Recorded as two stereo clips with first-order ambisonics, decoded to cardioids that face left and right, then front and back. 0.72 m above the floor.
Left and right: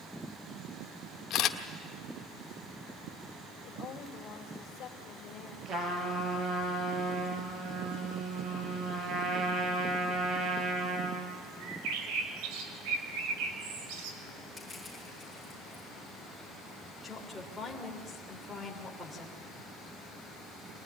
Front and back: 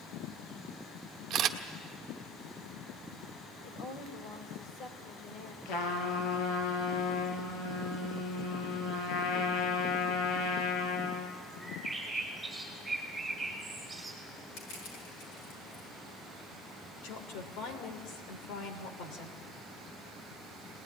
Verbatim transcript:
Chopped to a fine mince and fried hot butter.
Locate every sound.
1.3 s a camera shutter: 130° left, 1.4 m
3.6 s a woman speaking: 40° left, 3 m
5.7 s a trumpet: 35° right, 3 m
11.6 s a bird: 95° right, 5.5 m
14.6 s crushing: 5° left, 7.5 m
17.0 s a woman speaking: 5° left, 3 m